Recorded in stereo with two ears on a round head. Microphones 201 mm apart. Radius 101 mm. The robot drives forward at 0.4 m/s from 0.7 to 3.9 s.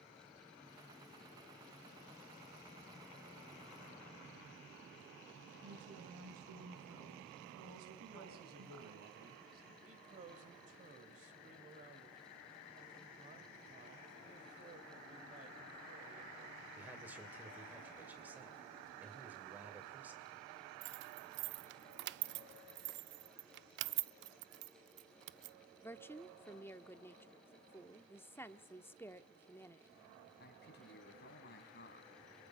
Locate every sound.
5.6 s a woman speaking: 80° right, 5.5 m
8.0 s a man speaking: 45° right (ahead or behind), 4.5 m
9.8 s a man speaking: 35° right (ahead or behind), 2.5 m
16.8 s a man speaking: 10° right (ahead or behind), 2.5 m
20.8 s keys jangling: 50° right (ahead or behind), 0.5 m
25.8 s a woman speaking: 10° left (ahead or behind), 0.8 m
30.4 s a man speaking: 50° left (ahead or behind), 4 m